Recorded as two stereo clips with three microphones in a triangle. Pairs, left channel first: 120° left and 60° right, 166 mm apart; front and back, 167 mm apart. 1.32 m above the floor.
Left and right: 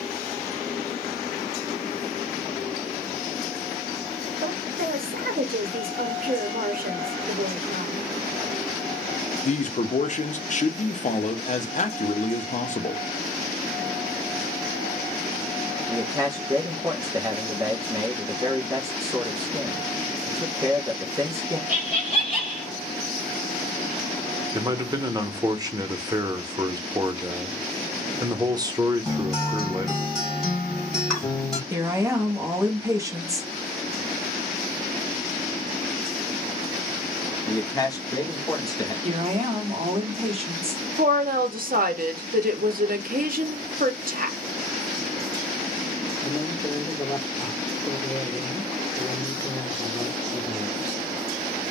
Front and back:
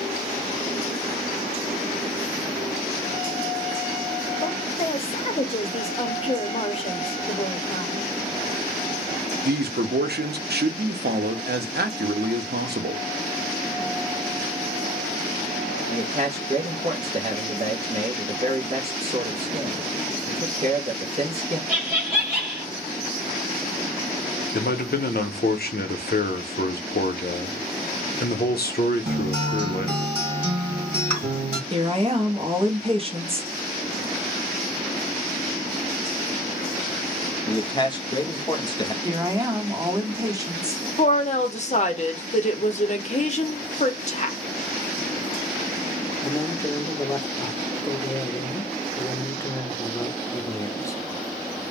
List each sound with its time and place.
4.4 s a woman speaking: 50° right, 0.7 m
9.4 s a man speaking: 165° left, 0.6 m
15.9 s a man speaking: 135° right, 0.7 m
21.7 s laughter: 90° right, 1.4 m
24.5 s a man speaking: 5° left, 0.6 m
29.1 s a guitar: 155° right, 1.7 m
31.7 s a woman speaking: 130° right, 0.9 m
37.5 s a man speaking: 60° left, 0.8 m
39.0 s a woman speaking: 115° right, 1.1 m
41.0 s a woman speaking: 40° right, 0.7 m
46.2 s a man speaking: 65° left, 0.6 m